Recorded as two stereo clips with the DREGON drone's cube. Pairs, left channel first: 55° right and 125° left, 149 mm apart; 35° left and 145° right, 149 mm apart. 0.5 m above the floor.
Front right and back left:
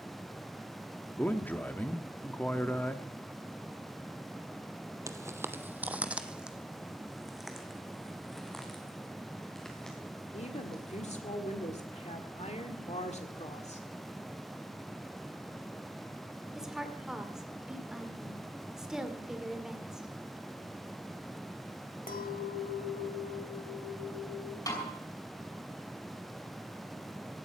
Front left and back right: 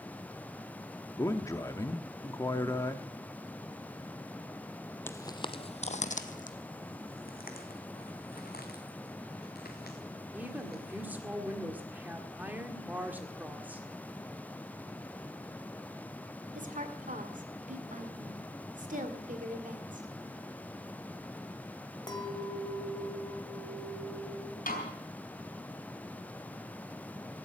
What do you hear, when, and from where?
1.2 s a man speaking: 5° left, 0.8 m
5.1 s footsteps: 90° left, 0.5 m; by 11.2 s 30° left, 3 m
10.3 s a woman speaking: 70° right, 1.8 m
16.6 s a woman speaking: 150° right, 1.7 m
22.1 s a clink: 30° right, 1.6 m
24.7 s a snare drum: 10° left, 4 m